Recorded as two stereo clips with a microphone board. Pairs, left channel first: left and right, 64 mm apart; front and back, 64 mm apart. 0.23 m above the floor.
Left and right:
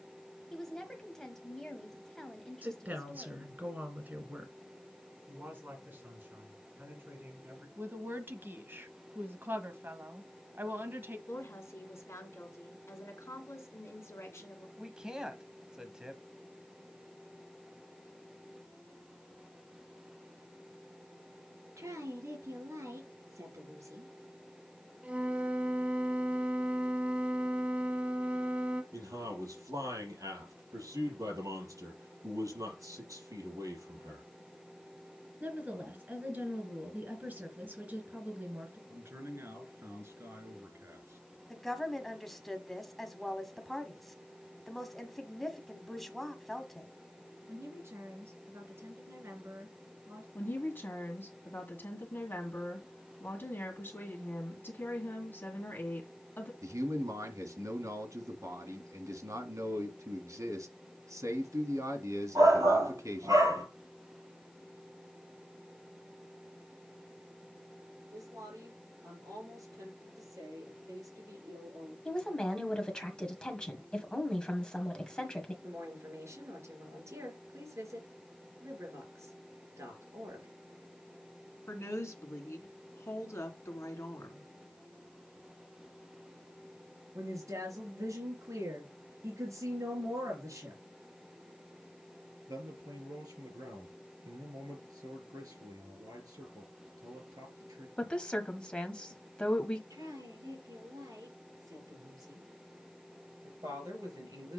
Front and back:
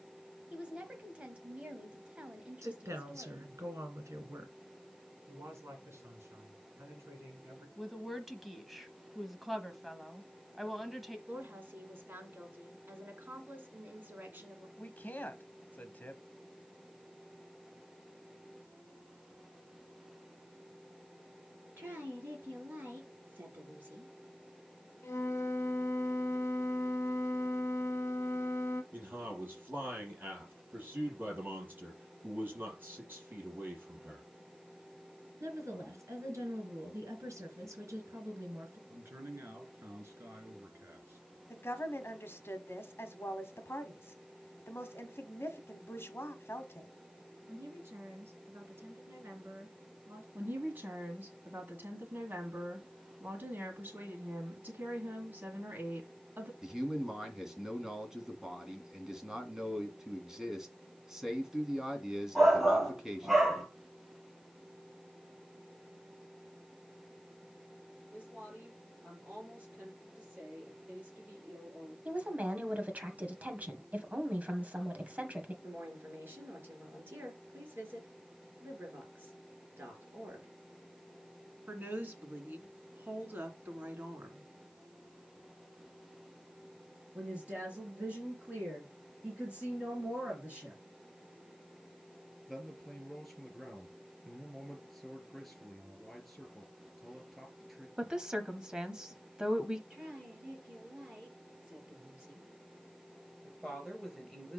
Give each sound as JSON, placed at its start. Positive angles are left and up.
{"t": 0.5, "sound": "a woman speaking", "azimuth_deg": 160, "distance_m": 1.0}
{"t": 2.6, "sound": "a woman speaking", "azimuth_deg": -150, "distance_m": 2.5}
{"t": 5.3, "sound": "a man speaking", "azimuth_deg": -145, "distance_m": 2.5}
{"t": 7.8, "sound": "a woman speaking", "azimuth_deg": -95, "distance_m": 1.1}
{"t": 11.3, "sound": "a woman speaking", "azimuth_deg": 125, "distance_m": 2.5}
{"t": 14.8, "sound": "a man speaking", "azimuth_deg": -20, "distance_m": 1.1}
{"t": 21.8, "sound": "a woman speaking", "azimuth_deg": -125, "distance_m": 3.5}
{"t": 25.0, "sound": "a flute", "azimuth_deg": -25, "distance_m": 0.8}
{"t": 28.9, "sound": "a man speaking", "azimuth_deg": -120, "distance_m": 6.0}
{"t": 35.4, "sound": "a woman speaking", "azimuth_deg": -145, "distance_m": 3.0}
{"t": 38.9, "sound": "a man speaking", "azimuth_deg": -135, "distance_m": 4.0}
{"t": 41.5, "sound": "a woman speaking", "azimuth_deg": 5, "distance_m": 1.3}
{"t": 47.5, "sound": "a woman speaking", "azimuth_deg": -135, "distance_m": 3.5}
{"t": 50.4, "sound": "a woman speaking", "azimuth_deg": 130, "distance_m": 2.0}
{"t": 56.6, "sound": "a man speaking", "azimuth_deg": -100, "distance_m": 1.9}
{"t": 62.4, "sound": "a shout", "azimuth_deg": -95, "distance_m": 4.5}
{"t": 68.1, "sound": "a woman speaking", "azimuth_deg": -110, "distance_m": 6.0}
{"t": 72.0, "sound": "a woman speaking", "azimuth_deg": 150, "distance_m": 1.5}
{"t": 75.6, "sound": "a woman speaking", "azimuth_deg": -125, "distance_m": 3.5}
{"t": 81.7, "sound": "a woman speaking", "azimuth_deg": 130, "distance_m": 2.0}
{"t": 87.2, "sound": "a woman speaking", "azimuth_deg": -115, "distance_m": 2.5}
{"t": 92.5, "sound": "a man speaking", "azimuth_deg": -90, "distance_m": 5.0}
{"t": 98.0, "sound": "a woman speaking", "azimuth_deg": 130, "distance_m": 0.9}
{"t": 99.9, "sound": "a woman speaking", "azimuth_deg": -105, "distance_m": 4.0}
{"t": 103.4, "sound": "a woman speaking", "azimuth_deg": -95, "distance_m": 3.5}